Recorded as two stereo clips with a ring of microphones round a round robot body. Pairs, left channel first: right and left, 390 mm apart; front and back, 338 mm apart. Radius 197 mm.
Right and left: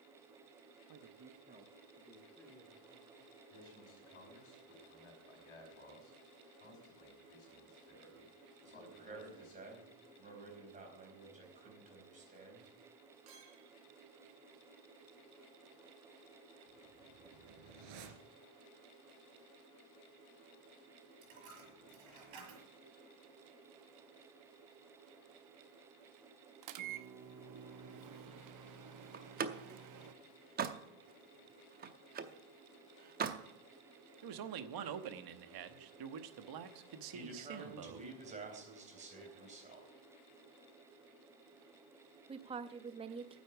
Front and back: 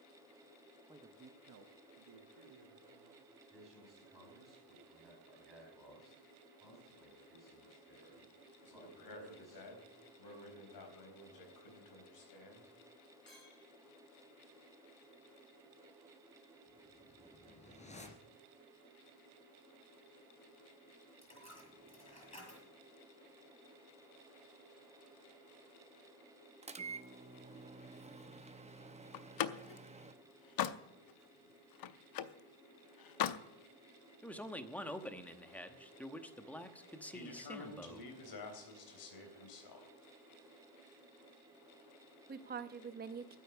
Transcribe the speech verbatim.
Quite a big help to be able to. Indigenous economics, which was met by Jack Ross, constantly increasing its theory. It's like the American said, murmuring in that language I couldn't understand. There was only one opening in the hedge through which the blacks could see Sambo. To leave his asses to save himself. We parted with many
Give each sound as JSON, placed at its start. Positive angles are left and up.
{"t": 0.9, "sound": "a man speaking", "azimuth_deg": 105, "distance_m": 0.7}
{"t": 3.5, "sound": "a man speaking", "azimuth_deg": -90, "distance_m": 5.0}
{"t": 8.6, "sound": "a man speaking", "azimuth_deg": 20, "distance_m": 4.5}
{"t": 13.3, "sound": "a clink", "azimuth_deg": 60, "distance_m": 5.0}
{"t": 16.7, "sound": "a whoosh", "azimuth_deg": 70, "distance_m": 2.5}
{"t": 21.2, "sound": "a dropped coin", "azimuth_deg": 70, "distance_m": 6.5}
{"t": 26.6, "sound": "a microwave", "azimuth_deg": 115, "distance_m": 0.8}
{"t": 29.1, "sound": "a door slam", "azimuth_deg": 20, "distance_m": 0.7}
{"t": 34.2, "sound": "a man speaking", "azimuth_deg": 85, "distance_m": 1.1}
{"t": 37.1, "sound": "a man speaking", "azimuth_deg": 15, "distance_m": 3.5}
{"t": 42.3, "sound": "a woman speaking", "azimuth_deg": 150, "distance_m": 0.5}